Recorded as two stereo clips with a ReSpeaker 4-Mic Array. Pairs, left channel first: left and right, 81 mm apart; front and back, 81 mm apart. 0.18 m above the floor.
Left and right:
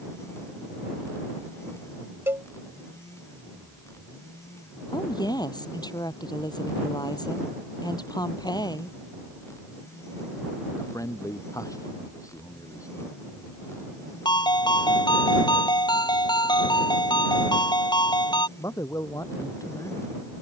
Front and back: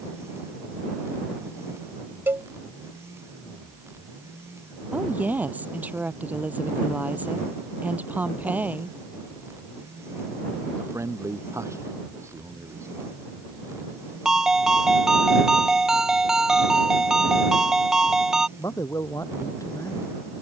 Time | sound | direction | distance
2.3 | a cowbell | 135° right | ?
4.9 | a woman speaking | 110° left | ?
10.8 | a man speaking | 130° left | ?
14.2 | a ringtone | 100° left | ?
18.6 | a man speaking | 45° left | ?